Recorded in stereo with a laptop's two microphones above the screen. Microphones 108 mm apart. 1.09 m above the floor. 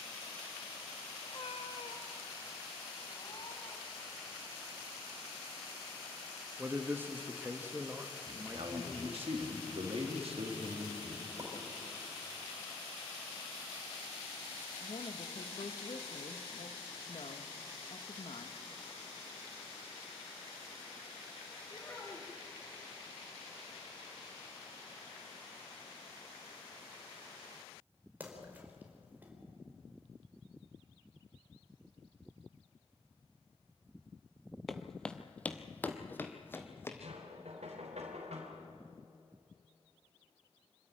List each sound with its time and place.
1.2 s a cat meowing: 50° left (ahead or behind), 1.1 m; by 4.1 s 45° left (ahead or behind), 2.5 m
6.6 s a man speaking: 20° right (ahead or behind), 1.2 m
8.2 s a man speaking: 65° right (ahead or behind), 2.5 m
11.4 s a pop: 30° right (ahead or behind), 3.5 m
14.8 s a woman speaking: 70° left (ahead or behind), 1.5 m
21.7 s a child speaking: 25° left (ahead or behind), 2.5 m
28.2 s a splash: 15° right (ahead or behind), 4.5 m
34.7 s footsteps: centre (ahead or behind), 1.1 m; by 36.9 s 20° left (ahead or behind), 2.5 m
37.0 s knocking: 80° right, 3 m